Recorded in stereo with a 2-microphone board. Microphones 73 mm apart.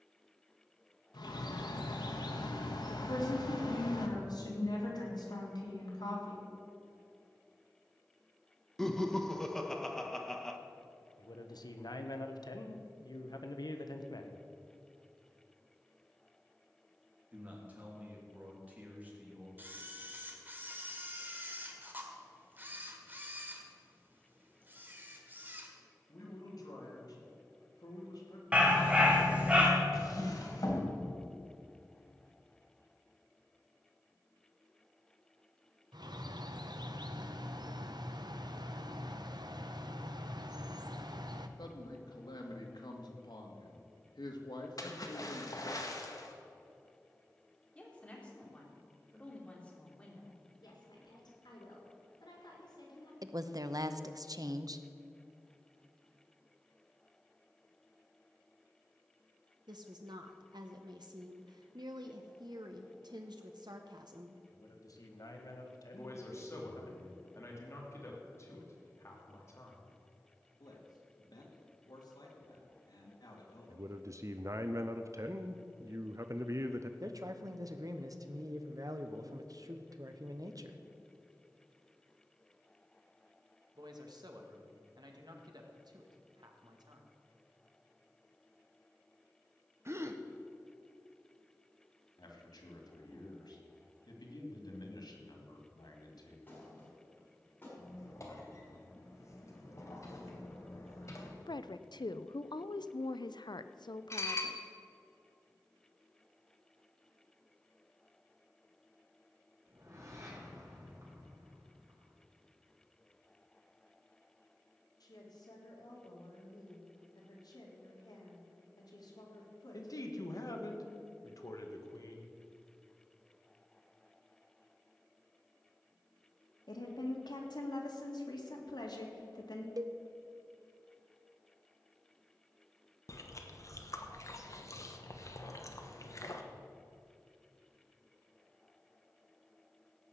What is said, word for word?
Personally, billionaires should never drink strong tea and coffee. Would have deceived nine men out of ten. You happen to be the tenth man. Do not tell me it brought tears to your eyes. We will try it, for we must prepare. Suddenly, calamity comes upon him. His wife and children. Yeah, it's an excellent one, but only one small window. Yes, my pet, I will. But I thought you said you had. It was their last exchange. This was not, as it may seem, merely a theory tinged with sarcasm. Would have deceived nine men out of ten. Boys are so valuable, and I do not give up to it half my time. Flipped, bent, or slightly bent, and out of focus. Would have deceived nine men out of ten. You happen to be the t- Their trifling disagreement is to me valuable from its truth to our human nature. Boys are so unruly, and I do not get up to it half my time. After two or three years, they begin to diminish in number by an intake. Frederick, too, who always wore his heart so proudly. She had set her elbow on her knee and her chin in her hand, and she swung her foot. Indeed you haven't, retorted the queen. It had been Captain Levison's recent pleasure that the...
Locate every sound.
1.1 s a bird: 80° left, 1.4 m
3.1 s a woman speaking: 70° left (ahead or behind), 4 m
8.8 s laughter: 5° left (ahead or behind), 0.9 m
11.2 s a man speaking: 70° left (ahead or behind), 1.1 m
17.3 s a man speaking: 20° right (ahead or behind), 3 m
19.6 s a camera shutter: 25° right (ahead or behind), 1.6 m
26.1 s a man speaking: 60° left (ahead or behind), 3 m
28.5 s a dog barking: 15° right (ahead or behind), 2.5 m
29.9 s a drawer: 60° left (ahead or behind), 3 m
35.9 s a bird: 75° right (ahead or behind), 0.8 m
41.6 s a man speaking: 85° left, 1.9 m
44.8 s a splash: 55° left (ahead or behind), 1.6 m
47.8 s a woman speaking: 15° left (ahead or behind), 3 m
50.6 s a woman speaking: 80° left, 4.5 m
53.2 s a woman speaking: 60° right (ahead or behind), 0.8 m
59.7 s a woman speaking: 80° right, 0.8 m
64.5 s a man speaking: 55° left (ahead or behind), 1.9 m
66.0 s a man speaking: 40° left (ahead or behind), 3 m
70.6 s a man speaking: 70° left (ahead or behind), 2.5 m
73.7 s a man speaking: 45° right (ahead or behind), 0.5 m
77.0 s a man speaking: 55° right (ahead or behind), 0.9 m
83.8 s a man speaking: 70° right (ahead or behind), 1.8 m
89.8 s a gasp: 40° right (ahead or behind), 0.9 m
92.2 s a man speaking: 70° left (ahead or behind), 2.5 m
96.5 s a thud: 30° left (ahead or behind), 5 m
97.8 s a squeak: 45° left (ahead or behind), 3 m
101.5 s a woman speaking: 85° left, 0.6 m
104.1 s dishes clattering: 45° left (ahead or behind), 1.5 m
109.7 s a whoosh: 50° right (ahead or behind), 3.5 m
115.0 s a woman speaking: 65° left (ahead or behind), 3.5 m
119.7 s a man speaking: 55° left (ahead or behind), 1.5 m
126.7 s a woman speaking: 80° left, 2 m
129.8 s a cowbell: 60° right (ahead or behind), 0.6 m
133.1 s chewing: 45° left (ahead or behind), 1.1 m